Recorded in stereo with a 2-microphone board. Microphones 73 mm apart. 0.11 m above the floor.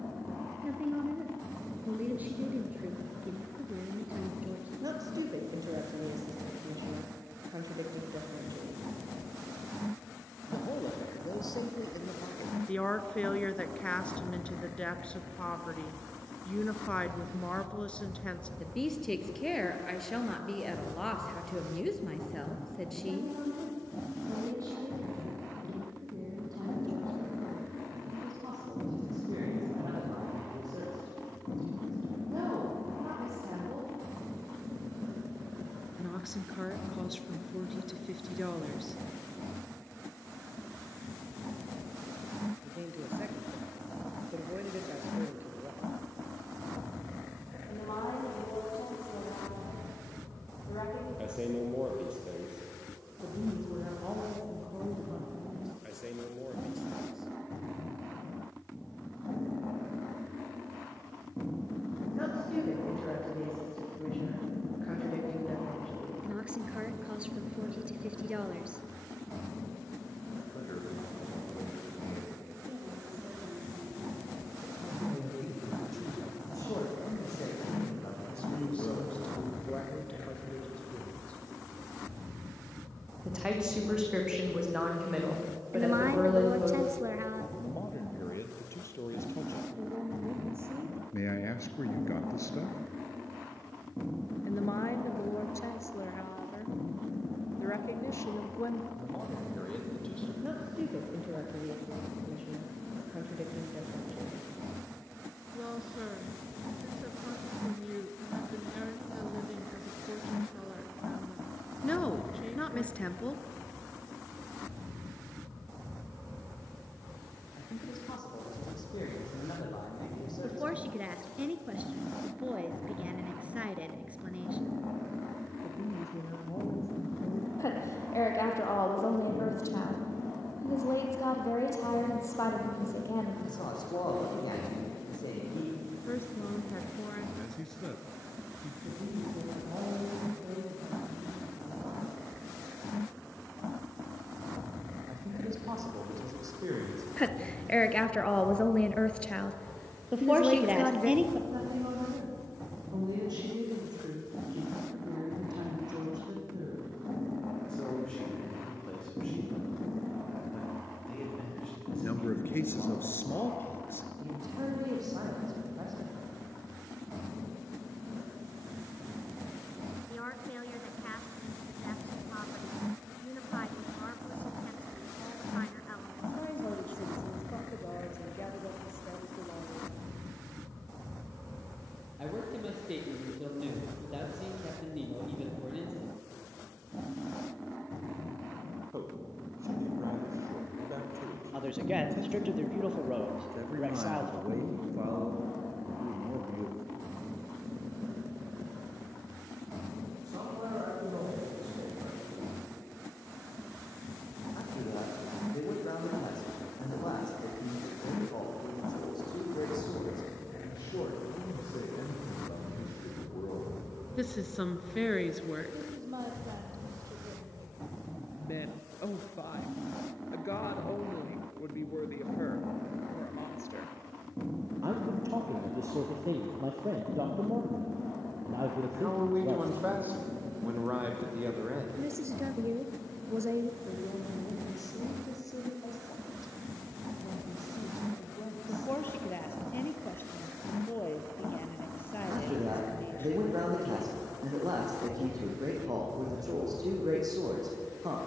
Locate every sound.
0.6 s a woman speaking: 25° right (ahead or behind), 1.8 m
4.8 s a woman speaking: 55° right (ahead or behind), 3 m
10.5 s a man speaking: 55° left (ahead or behind), 2.5 m
12.7 s a woman speaking: 15° left (ahead or behind), 1.2 m
18.6 s a woman speaking: 5° left (ahead or behind), 2.5 m
23.0 s a woman speaking: 55° right (ahead or behind), 4.5 m
27.9 s a man speaking: 60° right (ahead or behind), 6.5 m
32.3 s a woman speaking: 45° right (ahead or behind), 6.5 m
36.0 s a woman speaking: 5° right (ahead or behind), 1.4 m
42.6 s a man speaking: 30° right (ahead or behind), 2 m
47.7 s a woman speaking: 80° left, 6.5 m
51.2 s a man speaking: 15° right (ahead or behind), 2.5 m
53.2 s a woman speaking: 10° right (ahead or behind), 5 m
55.8 s a man speaking: 5° right (ahead or behind), 2 m
62.1 s a woman speaking: 15° left (ahead or behind), 5.5 m
66.2 s a woman speaking: 15° right (ahead or behind), 1.6 m
70.5 s a man speaking: 50° left (ahead or behind), 7 m
72.5 s a woman speaking: 30° right (ahead or behind), 8 m
74.8 s a man speaking: centre (ahead or behind), 6.5 m
76.4 s a man speaking: 55° left (ahead or behind), 8 m
78.3 s a man speaking: 15° left (ahead or behind), 4.5 m
83.2 s a woman speaking: 10° right (ahead or behind), 6 m
85.7 s a woman speaking: 40° right (ahead or behind), 1.4 m
87.5 s a man speaking: 40° left (ahead or behind), 2.5 m
89.7 s a woman speaking: 35° right (ahead or behind), 2.5 m
91.1 s a man speaking: 45° left (ahead or behind), 1.7 m
94.5 s a woman speaking: 45° left (ahead or behind), 1.6 m
98.9 s a man speaking: 15° left (ahead or behind), 5 m
100.4 s a woman speaking: 15° right (ahead or behind), 2.5 m
105.5 s a woman speaking: 5° right (ahead or behind), 1.3 m
111.8 s a woman speaking: 15° left (ahead or behind), 1.3 m
117.5 s a man speaking: 70° left (ahead or behind), 5.5 m
120.4 s a woman speaking: 20° right (ahead or behind), 1.5 m
125.6 s a woman speaking: 45° left (ahead or behind), 2.5 m
127.6 s a woman speaking: 45° left (ahead or behind), 4 m
133.4 s a woman speaking: 75° left (ahead or behind), 7 m
135.9 s a woman speaking: 30° left (ahead or behind), 1.5 m
137.4 s a man speaking: 5° left (ahead or behind), 1.5 m
138.8 s a woman speaking: 65° right (ahead or behind), 6 m
145.1 s a man speaking: 50° right (ahead or behind), 5.5 m
147.2 s a woman speaking: 15° left (ahead or behind), 1.7 m
150.1 s a woman speaking: 15° right (ahead or behind), 2.5 m
151.5 s a woman speaking: 70° right (ahead or behind), 8.5 m
157.7 s a man speaking: 10° left (ahead or behind), 8.5 m
161.9 s a man speaking: 30° left (ahead or behind), 1.7 m
164.2 s a man speaking: 60° right (ahead or behind), 4 m
170.1 s a woman speaking: 20° left (ahead or behind), 1.1 m
176.4 s a woman speaking: 35° left (ahead or behind), 3 m
182.2 s a man speaking: 10° right (ahead or behind), 3.5 m
188.9 s a man speaking: 45° right (ahead or behind), 4 m
191.5 s a man speaking: 15° right (ahead or behind), 2 m
193.4 s a man speaking: 45° right (ahead or behind), 2.5 m
200.2 s a man speaking: 60° right (ahead or behind), 7.5 m
204.6 s a man speaking: 75° left (ahead or behind), 7 m
210.6 s a man speaking: 80° left, 8 m
214.2 s a woman speaking: centre (ahead or behind), 1.5 m
215.7 s a woman speaking: 50° right (ahead or behind), 3 m
218.4 s a woman speaking: 45° left (ahead or behind), 1.5 m
224.8 s a man speaking: 45° right (ahead or behind), 1.9 m
228.8 s a man speaking: 25° right (ahead or behind), 4 m
232.0 s a woman speaking: 40° right (ahead or behind), 1.6 m
233.8 s a woman speaking: 55° left (ahead or behind), 5 m
238.7 s a woman speaking: 30° left (ahead or behind), 2.5 m
242.3 s a man speaking: 60° right (ahead or behind), 4 m